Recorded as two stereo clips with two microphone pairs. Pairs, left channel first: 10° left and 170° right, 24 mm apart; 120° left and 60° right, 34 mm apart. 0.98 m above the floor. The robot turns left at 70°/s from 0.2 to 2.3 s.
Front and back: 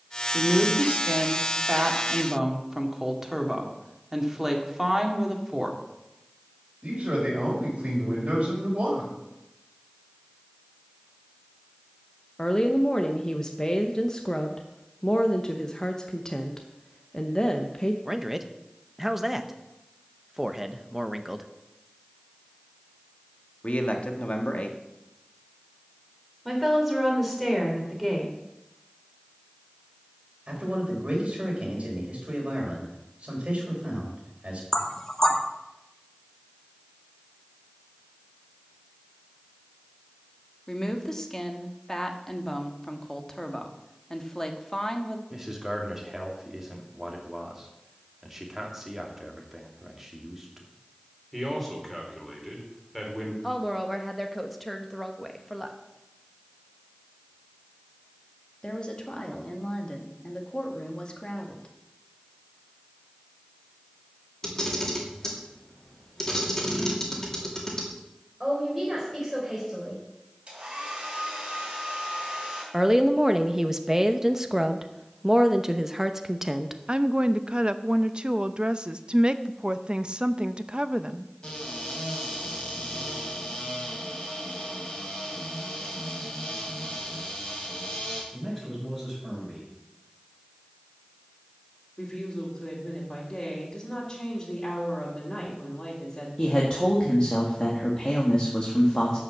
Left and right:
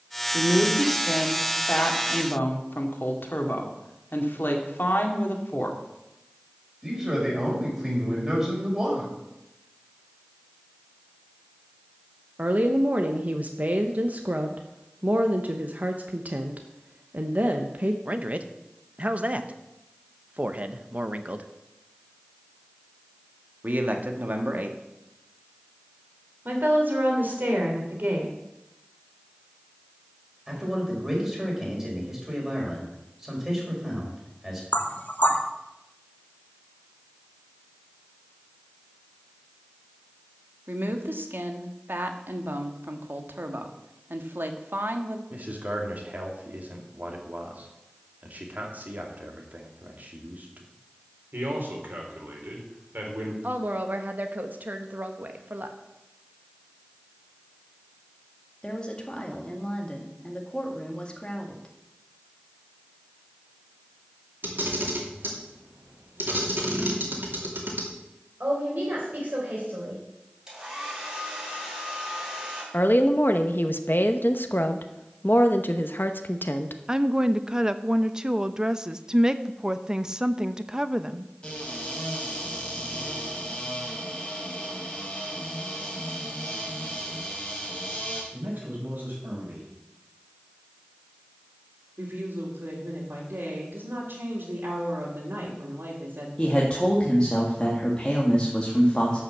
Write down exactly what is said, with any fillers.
Remove the skin, fat, and bone from cold turbot, and flake fine with a fork. These are the only clean windows in the block. Early in the morning he was bathed and scrubbed, more than to his heart's content, and then paid... Render it? How's that? Forehead more wrinkled. Re-elected November eighth. My fellows are on the stair and at the gate. After one of the greatest hurricanes in the history of Ireland, some fish were found as... Remove the skin, fat, and bone from cold turbot, and flake fine with... Missus Gardner's health isn't what it was, and she can't see after everything like she used to. He also calculated that when... All moreover had their coats turned the wrong way for luck. There was a trial in London, and the courtroom was crowded. Oh, you need not speak so hastily. Early in the morning he was bathed and scrubbed, more than to his heart's content. I'm going to cut up one or two old dresses to make the poor things something to cover them. Next was Moses Fernby. Refusal to admit it by day does not change the hour of the night when life is at... He had told himself that her paleness was from thoughts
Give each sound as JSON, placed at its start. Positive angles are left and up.
{"t": 0.3, "sound": "a woman speaking", "azimuth_deg": -115, "distance_m": 1.9}
{"t": 6.8, "sound": "a man speaking", "azimuth_deg": -130, "distance_m": 5.0}
{"t": 12.4, "sound": "a woman speaking", "azimuth_deg": -50, "distance_m": 0.9}
{"t": 18.1, "sound": "a man speaking", "azimuth_deg": -95, "distance_m": 0.8}
{"t": 23.6, "sound": "a man speaking", "azimuth_deg": -25, "distance_m": 1.4}
{"t": 26.4, "sound": "a woman speaking", "azimuth_deg": -85, "distance_m": 3.0}
{"t": 30.5, "sound": "a man speaking", "azimuth_deg": -135, "distance_m": 4.5}
{"t": 34.7, "sound": "knocking", "azimuth_deg": 80, "distance_m": 1.4}
{"t": 40.7, "sound": "a woman speaking", "azimuth_deg": -65, "distance_m": 1.4}
{"t": 45.3, "sound": "a man speaking", "azimuth_deg": -95, "distance_m": 2.5}
{"t": 51.3, "sound": "a man speaking", "azimuth_deg": -80, "distance_m": 3.0}
{"t": 53.4, "sound": "a woman speaking", "azimuth_deg": -80, "distance_m": 1.3}
{"t": 58.6, "sound": "a woman speaking", "azimuth_deg": 55, "distance_m": 1.9}
{"t": 64.4, "sound": "a camera shutter", "azimuth_deg": -65, "distance_m": 2.5}
{"t": 68.4, "sound": "a woman speaking", "azimuth_deg": -90, "distance_m": 3.5}
{"t": 70.5, "sound": "a hair dryer", "azimuth_deg": -125, "distance_m": 6.0}
{"t": 72.7, "sound": "a woman speaking", "azimuth_deg": 115, "distance_m": 0.8}
{"t": 76.9, "sound": "a woman speaking", "azimuth_deg": -125, "distance_m": 0.6}
{"t": 81.4, "sound": "a cupboard door", "azimuth_deg": 60, "distance_m": 4.0}
{"t": 88.3, "sound": "a man speaking", "azimuth_deg": -95, "distance_m": 4.5}
{"t": 92.0, "sound": "a woman speaking", "azimuth_deg": -60, "distance_m": 3.0}
{"t": 96.4, "sound": "a man speaking", "azimuth_deg": 60, "distance_m": 1.8}